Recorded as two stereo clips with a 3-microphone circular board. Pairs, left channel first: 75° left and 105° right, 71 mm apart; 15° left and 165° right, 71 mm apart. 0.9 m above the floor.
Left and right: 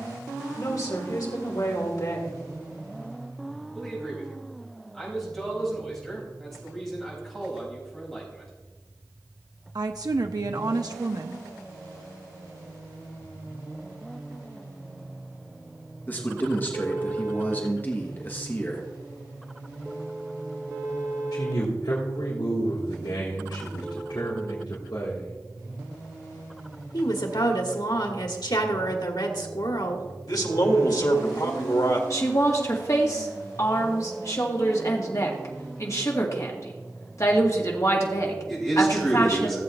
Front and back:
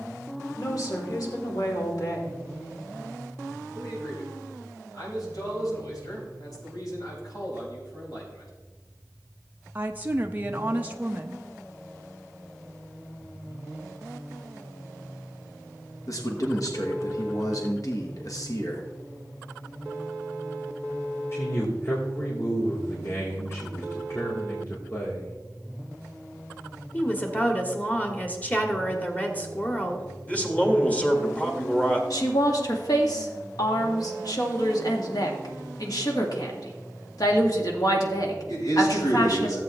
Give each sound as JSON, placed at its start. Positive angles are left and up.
{"t": 0.6, "sound": "a woman speaking", "azimuth_deg": 45, "distance_m": 3.0}
{"t": 3.7, "sound": "a man speaking", "azimuth_deg": -10, "distance_m": 4.5}
{"t": 9.8, "sound": "a woman speaking", "azimuth_deg": -105, "distance_m": 0.5}
{"t": 16.1, "sound": "a man speaking", "azimuth_deg": 15, "distance_m": 1.2}
{"t": 21.3, "sound": "a man speaking", "azimuth_deg": 65, "distance_m": 2.5}
{"t": 26.9, "sound": "a woman speaking", "azimuth_deg": 80, "distance_m": 1.8}
{"t": 30.3, "sound": "a man speaking", "azimuth_deg": 85, "distance_m": 1.7}
{"t": 32.1, "sound": "a woman speaking", "azimuth_deg": 35, "distance_m": 1.9}
{"t": 38.5, "sound": "a man speaking", "azimuth_deg": -10, "distance_m": 5.0}